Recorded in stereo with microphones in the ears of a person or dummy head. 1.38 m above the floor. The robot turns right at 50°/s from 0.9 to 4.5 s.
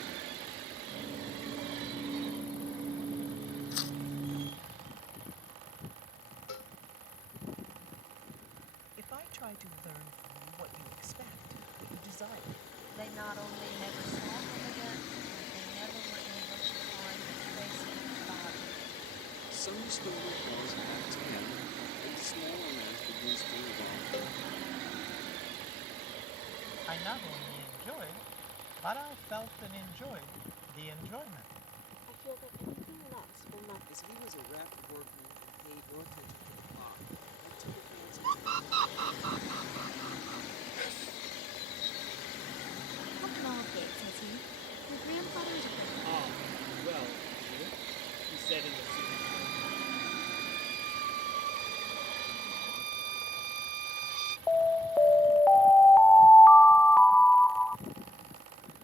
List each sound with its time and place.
3.7 s tearing paper: 75° left (ahead or behind); by 4.0 s 60° left (ahead or behind)
6.5 s a cowbell: 80° left
9.0 s a woman speaking: 50° right (ahead or behind)
12.9 s a woman speaking: 5° left (ahead or behind)
19.5 s a man speaking: 50° left (ahead or behind)
24.1 s a cowbell: 35° left (ahead or behind)
26.9 s a man speaking: 10° left (ahead or behind)
32.1 s a woman speaking: 30° left (ahead or behind)
33.9 s a woman speaking: 90° left
38.2 s a scream: 85° right
40.8 s whispering: 40° left (ahead or behind)
43.2 s a woman speaking: 80° left
46.0 s a woman speaking: 50° right (ahead or behind)
48.9 s a violin: 50° right (ahead or behind)
54.5 s an alarm: 15° left (ahead or behind)